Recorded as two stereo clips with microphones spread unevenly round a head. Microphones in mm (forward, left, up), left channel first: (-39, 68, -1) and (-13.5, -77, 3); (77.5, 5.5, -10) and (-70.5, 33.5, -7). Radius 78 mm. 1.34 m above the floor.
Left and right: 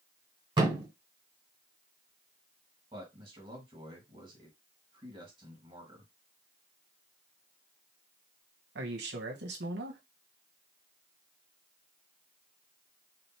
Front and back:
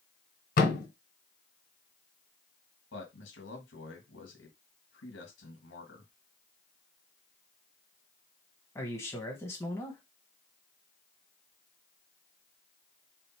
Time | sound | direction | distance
0.6 | a thud | 20° right | 2 m
2.9 | a man speaking | 15° right | 1.9 m
8.8 | a man speaking | 85° right | 1.4 m